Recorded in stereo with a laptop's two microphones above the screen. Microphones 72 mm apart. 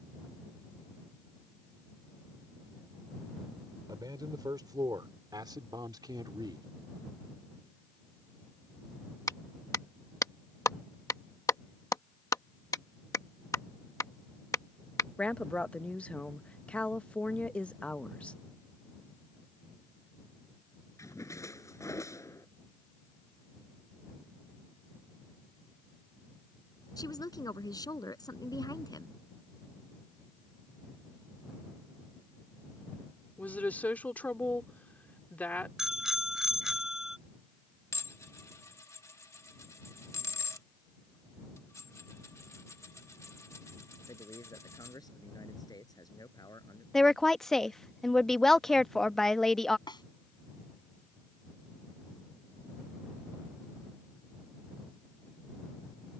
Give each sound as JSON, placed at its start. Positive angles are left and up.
{"t": 3.9, "sound": "a man speaking", "side_deg": -65}
{"t": 9.3, "sound": "a clap", "side_deg": 50}
{"t": 15.2, "sound": "a woman speaking", "side_deg": 20}
{"t": 21.0, "sound": "a splash", "side_deg": 45}
{"t": 27.0, "sound": "a woman speaking", "side_deg": 60}
{"t": 33.4, "sound": "a woman speaking", "side_deg": 20}
{"t": 35.8, "sound": "a bicycle bell", "side_deg": -10}
{"t": 37.9, "sound": "dishes clattering", "side_deg": 45}
{"t": 44.1, "sound": "a man speaking", "side_deg": 60}
{"t": 46.9, "sound": "a woman speaking", "side_deg": 5}
{"t": 49.9, "sound": "a snare drum", "side_deg": 80}